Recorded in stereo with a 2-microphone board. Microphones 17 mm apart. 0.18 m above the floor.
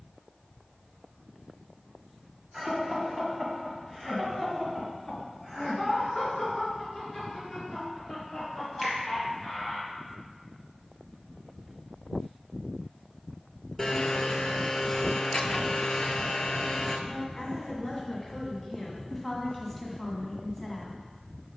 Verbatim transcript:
After I left my coat in camp, my father kissed her fondly and set out.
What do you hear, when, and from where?
2.5 s laughter: 10° right (ahead or behind), 1.6 m; by 9.8 s 20° left (ahead or behind), 4.5 m
8.8 s a finger snap: centre (ahead or behind), 1.8 m
13.8 s a blender: 35° left (ahead or behind), 0.6 m
17.1 s a woman speaking: 15° left (ahead or behind), 1.8 m
19.1 s a woman speaking: 10° left (ahead or behind), 1.0 m